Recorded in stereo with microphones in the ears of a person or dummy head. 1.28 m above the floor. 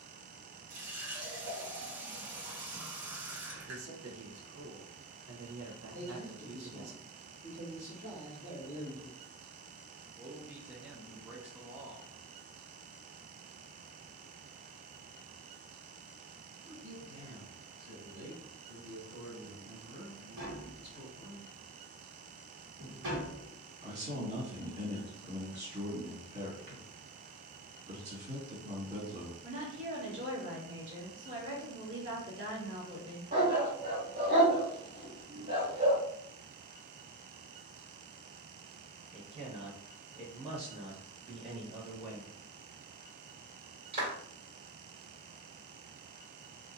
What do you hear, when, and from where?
0.7 s a running tap: 65° right (ahead or behind), 1.0 m
3.7 s a man speaking: 80° right, 0.7 m
5.9 s a man speaking: 40° right (ahead or behind), 1.2 m
10.2 s a man speaking: 10° right (ahead or behind), 0.6 m
16.6 s a man speaking: 50° right (ahead or behind), 1.8 m
20.4 s tapping: 65° right (ahead or behind), 1.3 m
23.8 s a man speaking: 55° right (ahead or behind), 1.8 m
29.4 s a woman speaking: 70° right (ahead or behind), 1.6 m
33.3 s a dog barking: 50° right (ahead or behind), 1.7 m
39.1 s a man speaking: 35° right (ahead or behind), 1.2 m
43.9 s a clap: 55° right (ahead or behind), 1.5 m